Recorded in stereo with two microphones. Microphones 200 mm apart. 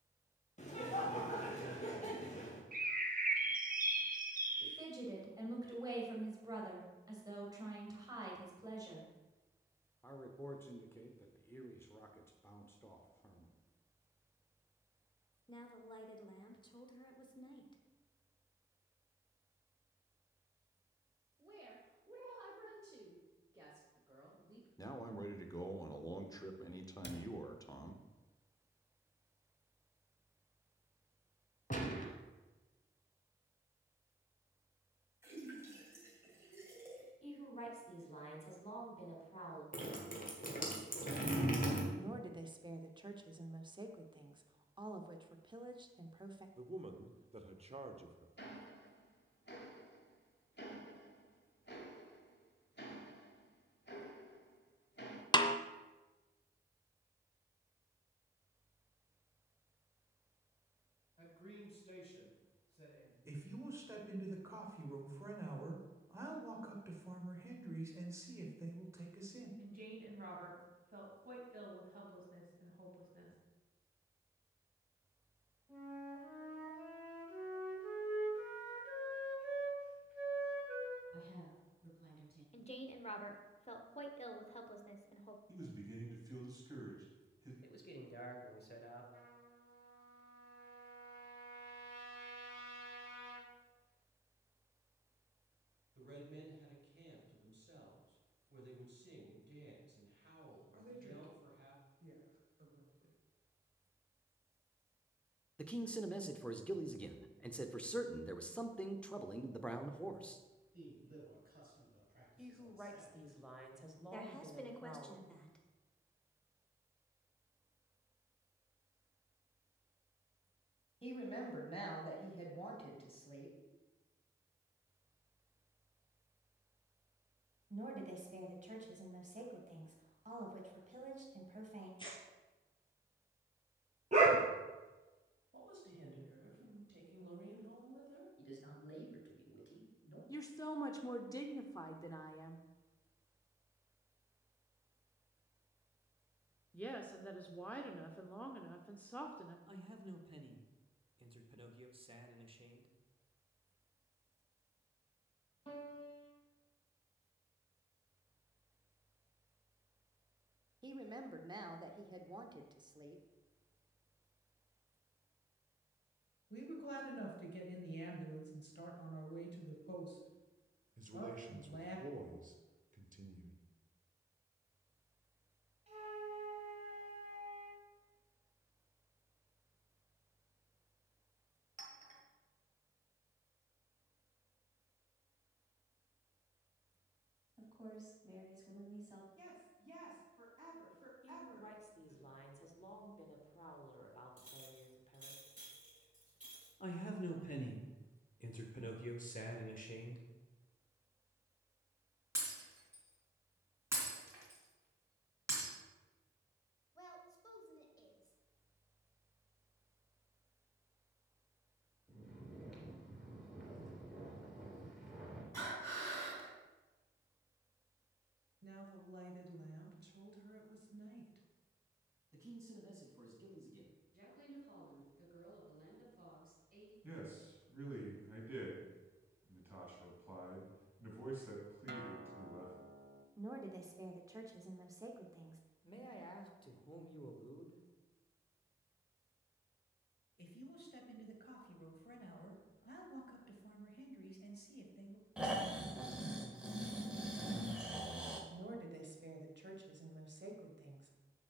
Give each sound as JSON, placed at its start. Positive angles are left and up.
{"t": 0.6, "sound": "laughter", "side_deg": 35, "distance_m": 0.9}
{"t": 2.7, "sound": "a bird", "side_deg": -45, "distance_m": 0.7}
{"t": 4.6, "sound": "a woman speaking", "side_deg": -20, "distance_m": 2.5}
{"t": 10.0, "sound": "a man speaking", "side_deg": 10, "distance_m": 0.8}
{"t": 15.5, "sound": "a woman speaking", "side_deg": 20, "distance_m": 1.0}
{"t": 21.4, "sound": "a woman speaking", "side_deg": -15, "distance_m": 1.7}
{"t": 24.8, "sound": "a man speaking", "side_deg": 15, "distance_m": 0.8}
{"t": 27.0, "sound": "a cupboard door", "side_deg": 60, "distance_m": 1.0}
{"t": 31.7, "sound": "a gunshot", "side_deg": 40, "distance_m": 1.4}
{"t": 35.2, "sound": "a splash", "side_deg": -15, "distance_m": 2.5}
{"t": 37.2, "sound": "a woman speaking", "side_deg": 30, "distance_m": 3.0}
{"t": 39.7, "sound": "dripping", "side_deg": 45, "distance_m": 1.7}
{"t": 42.0, "sound": "a woman speaking", "side_deg": -25, "distance_m": 0.8}
{"t": 46.6, "sound": "a man speaking", "side_deg": -30, "distance_m": 0.8}
{"t": 48.4, "sound": "ticking", "side_deg": 60, "distance_m": 1.2}
{"t": 55.3, "sound": "a snare drum", "side_deg": 20, "distance_m": 0.5}
{"t": 61.2, "sound": "a man speaking", "side_deg": 30, "distance_m": 3.5}
{"t": 63.2, "sound": "a man speaking", "side_deg": -15, "distance_m": 1.9}
{"t": 69.6, "sound": "a woman speaking", "side_deg": -45, "distance_m": 3.0}
{"t": 75.7, "sound": "a flute", "side_deg": -5, "distance_m": 2.5}
{"t": 81.1, "sound": "a woman speaking", "side_deg": -50, "distance_m": 4.5}
{"t": 82.5, "sound": "a woman speaking", "side_deg": 30, "distance_m": 1.0}
{"t": 85.5, "sound": "a man speaking", "side_deg": -20, "distance_m": 3.0}
{"t": 87.6, "sound": "a man speaking", "side_deg": 55, "distance_m": 1.7}
{"t": 89.1, "sound": "a trumpet", "side_deg": 50, "distance_m": 1.7}
{"t": 96.0, "sound": "a man speaking", "side_deg": -60, "distance_m": 3.0}
{"t": 100.7, "sound": "a woman speaking", "side_deg": -45, "distance_m": 2.5}
{"t": 105.6, "sound": "a man speaking", "side_deg": 5, "distance_m": 0.8}
{"t": 110.7, "sound": "a man speaking", "side_deg": -50, "distance_m": 4.0}
{"t": 112.4, "sound": "a woman speaking", "side_deg": -5, "distance_m": 1.5}
{"t": 114.1, "sound": "a woman speaking", "side_deg": 5, "distance_m": 1.4}
{"t": 121.0, "sound": "a woman speaking", "side_deg": 30, "distance_m": 2.5}
{"t": 127.7, "sound": "a woman speaking", "side_deg": -40, "distance_m": 2.0}
{"t": 132.0, "sound": "tearing paper", "side_deg": 25, "distance_m": 1.7}
{"t": 134.1, "sound": "a dog barking", "side_deg": -35, "distance_m": 2.5}
{"t": 135.5, "sound": "a woman speaking", "side_deg": -65, "distance_m": 2.5}
{"t": 138.4, "sound": "a man speaking", "side_deg": 65, "distance_m": 2.5}
{"t": 140.3, "sound": "a woman speaking", "side_deg": 15, "distance_m": 0.9}
{"t": 146.7, "sound": "a woman speaking", "side_deg": 5, "distance_m": 0.7}
{"t": 149.7, "sound": "a man speaking", "side_deg": -30, "distance_m": 1.0}
{"t": 155.7, "sound": "a piano", "side_deg": 25, "distance_m": 3.5}
{"t": 160.8, "sound": "a woman speaking", "side_deg": -20, "distance_m": 0.8}
{"t": 166.5, "sound": "a woman speaking", "side_deg": 60, "distance_m": 2.0}
{"t": 171.0, "sound": "a man speaking", "side_deg": -40, "distance_m": 1.2}
{"t": 175.9, "sound": "a flute", "side_deg": -35, "distance_m": 1.3}
{"t": 181.8, "sound": "a clink", "side_deg": -35, "distance_m": 1.7}
{"t": 187.6, "sound": "a woman speaking", "side_deg": -20, "distance_m": 3.5}
{"t": 189.4, "sound": "a woman speaking", "side_deg": -20, "distance_m": 3.5}
{"t": 191.2, "sound": "a woman speaking", "side_deg": 30, "distance_m": 1.5}
{"t": 194.4, "sound": "a clink", "side_deg": -40, "distance_m": 3.0}
{"t": 196.8, "sound": "a man speaking", "side_deg": 40, "distance_m": 0.9}
{"t": 202.3, "sound": "breaking glass", "side_deg": -15, "distance_m": 3.0}
{"t": 206.9, "sound": "a woman speaking", "side_deg": 20, "distance_m": 1.9}
{"t": 212.1, "sound": "snoring", "side_deg": 0, "distance_m": 3.0}
{"t": 215.5, "sound": "breathing", "side_deg": 15, "distance_m": 4.0}
{"t": 218.6, "sound": "a woman speaking", "side_deg": -60, "distance_m": 2.0}
{"t": 222.3, "sound": "a man speaking", "side_deg": -15, "distance_m": 3.0}
{"t": 224.1, "sound": "a woman speaking", "side_deg": -45, "distance_m": 4.0}
{"t": 227.0, "sound": "a man speaking", "side_deg": -10, "distance_m": 3.5}
{"t": 231.9, "sound": "a guitar", "side_deg": -60, "distance_m": 0.7}
{"t": 233.4, "sound": "a woman speaking", "side_deg": -15, "distance_m": 0.9}
{"t": 235.8, "sound": "a man speaking", "side_deg": 25, "distance_m": 1.3}
{"t": 240.4, "sound": "a man speaking", "side_deg": 50, "distance_m": 1.9}
{"t": 245.4, "sound": "snoring", "side_deg": -5, "distance_m": 1.3}
{"t": 248.5, "sound": "a woman speaking", "side_deg": -65, "distance_m": 1.8}